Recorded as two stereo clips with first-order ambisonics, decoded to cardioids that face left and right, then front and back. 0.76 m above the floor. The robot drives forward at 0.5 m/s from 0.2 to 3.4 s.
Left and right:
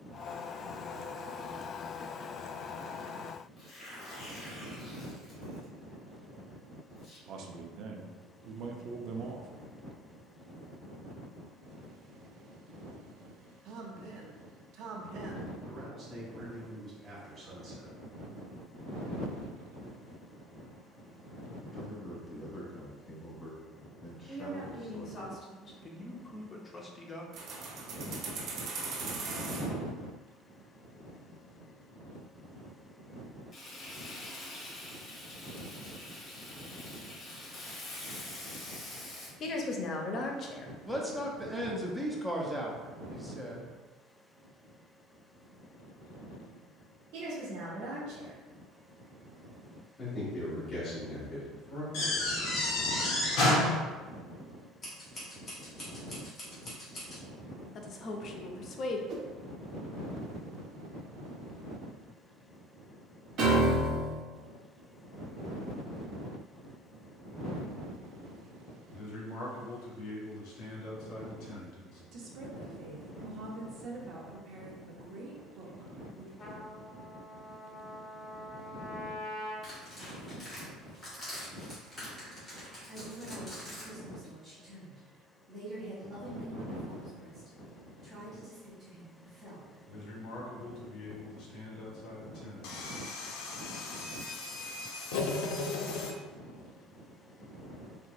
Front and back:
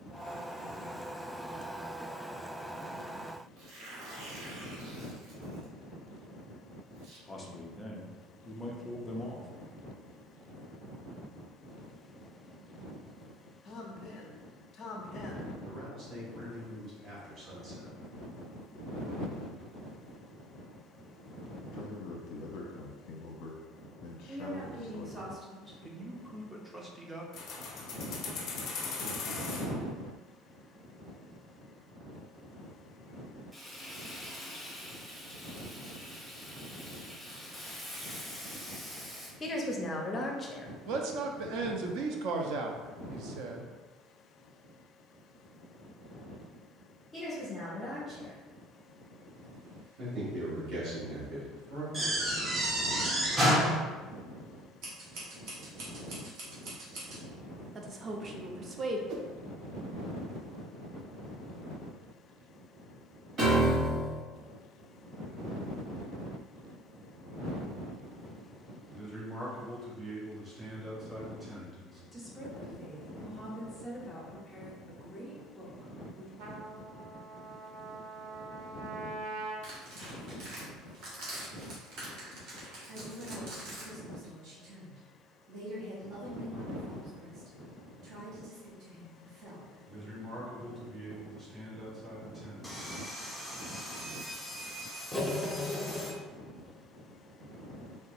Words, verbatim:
Possibly then we might hold them off. Tom Penn, Tom Penn. The rattlesnake rarely moves after sunset. I remember if the other guy came over and shouted. You're not being exhausted. Can you prove a trusty God? Peters was now in an armchair. Let's knock the ends of these cars out, he said. Peters was now in an armchair. I think they were guessing a bit. Let us hope she will persuade him. To be able to stand outside the tent. To spread the faith, Muhammad set about preparing a great book. I went out to Christmas when she turned. Later he had lovingly on the phone's wrist, tried to speak to him, and fell. It is remarkable to be able to stand outside the tent.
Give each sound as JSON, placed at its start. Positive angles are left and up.
{"t": 3.6, "sound": "tearing paper", "azimuth_deg": 165, "distance_m": 1.6}
{"t": 7.3, "sound": "a man speaking", "azimuth_deg": -80, "distance_m": 0.6}
{"t": 13.7, "sound": "a man speaking", "azimuth_deg": -65, "distance_m": 1.0}
{"t": 15.6, "sound": "a man speaking", "azimuth_deg": -150, "distance_m": 1.0}
{"t": 21.6, "sound": "a man speaking", "azimuth_deg": 5, "distance_m": 0.6}
{"t": 24.3, "sound": "a woman speaking", "azimuth_deg": 120, "distance_m": 1.0}
{"t": 25.8, "sound": "a man speaking", "azimuth_deg": 130, "distance_m": 0.5}
{"t": 27.3, "sound": "keys jangling", "azimuth_deg": -50, "distance_m": 0.8}
{"t": 33.5, "sound": "frying", "azimuth_deg": 100, "distance_m": 0.9}
{"t": 39.4, "sound": "a woman speaking", "azimuth_deg": 60, "distance_m": 0.5}
{"t": 40.9, "sound": "a man speaking", "azimuth_deg": 180, "distance_m": 0.6}
{"t": 47.1, "sound": "a woman speaking", "azimuth_deg": -95, "distance_m": 1.5}
{"t": 50.0, "sound": "a man speaking", "azimuth_deg": 160, "distance_m": 1.6}
{"t": 51.9, "sound": "a door slam", "azimuth_deg": 110, "distance_m": 1.8}
{"t": 54.8, "sound": "scissors", "azimuth_deg": 165, "distance_m": 1.6}
{"t": 57.8, "sound": "a woman speaking", "azimuth_deg": 130, "distance_m": 0.5}
{"t": 59.1, "sound": "a whoosh", "azimuth_deg": -140, "distance_m": 0.6}
{"t": 63.4, "sound": "a piano", "azimuth_deg": -125, "distance_m": 1.2}
{"t": 68.9, "sound": "a man speaking", "azimuth_deg": 110, "distance_m": 1.7}
{"t": 72.1, "sound": "a woman speaking", "azimuth_deg": -85, "distance_m": 0.9}
{"t": 76.4, "sound": "a trumpet", "azimuth_deg": 155, "distance_m": 0.7}
{"t": 79.6, "sound": "tearing paper", "azimuth_deg": 170, "distance_m": 1.7}
{"t": 82.9, "sound": "a woman speaking", "azimuth_deg": -155, "distance_m": 1.3}
{"t": 89.9, "sound": "a man speaking", "azimuth_deg": 115, "distance_m": 1.6}
{"t": 92.6, "sound": "sawing", "azimuth_deg": 95, "distance_m": 0.9}
{"t": 95.1, "sound": "cutlery clinking", "azimuth_deg": 90, "distance_m": 0.5}